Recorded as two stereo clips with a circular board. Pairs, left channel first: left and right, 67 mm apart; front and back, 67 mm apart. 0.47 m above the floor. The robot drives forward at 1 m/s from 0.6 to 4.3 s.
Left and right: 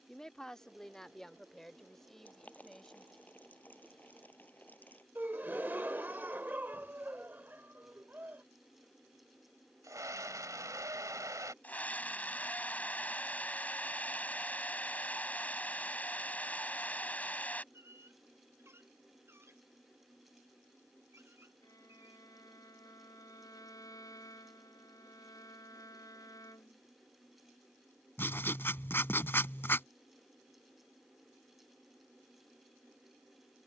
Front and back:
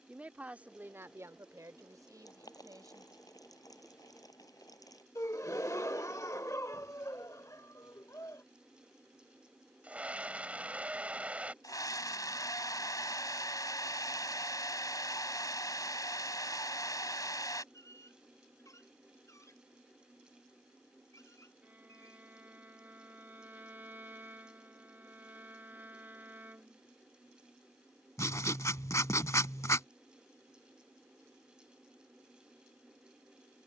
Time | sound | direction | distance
0.1 | a woman speaking | 155° left | ?
2.2 | boiling | 25° left | ?
5.2 | a gasp | 30° right | ?
9.8 | a scream | 110° right | ?
11.6 | a scream | 25° left | ?
17.7 | a squeak | 40° right | ?
21.6 | a violin | 120° left | ?
28.2 | writing | 35° left | ?